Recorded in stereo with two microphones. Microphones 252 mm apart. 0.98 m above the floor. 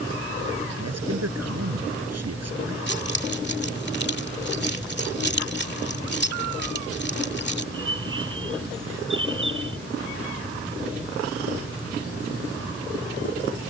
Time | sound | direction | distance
0.8 | a man speaking | 80° right | ?
2.9 | keys jangling | 45° left (ahead or behind) | ?
7.7 | a bird | 50° right (ahead or behind) | ?